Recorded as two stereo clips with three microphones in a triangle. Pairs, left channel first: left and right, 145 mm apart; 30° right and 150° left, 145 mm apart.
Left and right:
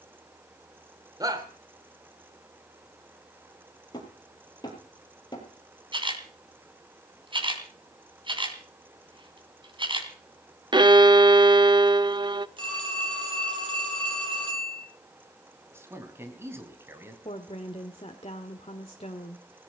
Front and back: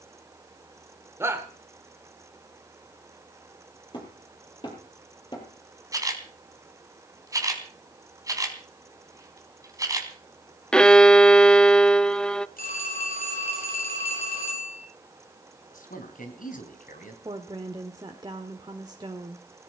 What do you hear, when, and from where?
1.2 s a shout: 145° right, 1.8 m
3.9 s hammering: 30° left, 7 m
5.9 s a camera shutter: 145° right, 3 m
10.7 s a violin: 110° right, 0.6 m
12.6 s a phone ringing: 35° right, 8.5 m
15.7 s a man speaking: 15° right, 3 m
17.2 s a woman speaking: 105° left, 1.5 m